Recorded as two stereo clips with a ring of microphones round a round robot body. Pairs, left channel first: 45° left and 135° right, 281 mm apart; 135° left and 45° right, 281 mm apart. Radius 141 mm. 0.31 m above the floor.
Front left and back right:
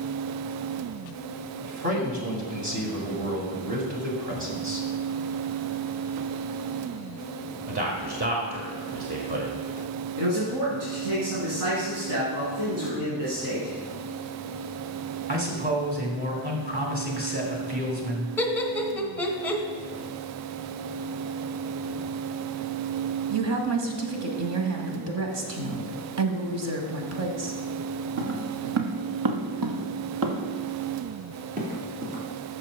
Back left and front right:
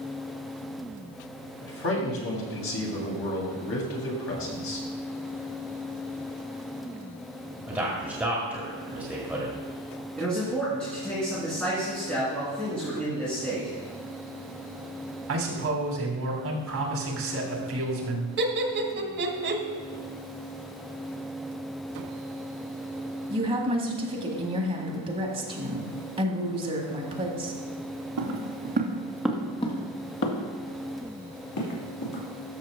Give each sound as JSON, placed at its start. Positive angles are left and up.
{"t": 1.6, "sound": "a man speaking", "azimuth_deg": 170, "distance_m": 2.5}
{"t": 7.7, "sound": "a man speaking", "azimuth_deg": -125, "distance_m": 1.5}
{"t": 10.2, "sound": "a man speaking", "azimuth_deg": -140, "distance_m": 3.0}
{"t": 15.3, "sound": "a man speaking", "azimuth_deg": -80, "distance_m": 2.5}
{"t": 18.4, "sound": "laughter", "azimuth_deg": -35, "distance_m": 1.4}
{"t": 23.3, "sound": "a woman speaking", "azimuth_deg": -115, "distance_m": 1.6}
{"t": 28.2, "sound": "footsteps", "azimuth_deg": -85, "distance_m": 1.7}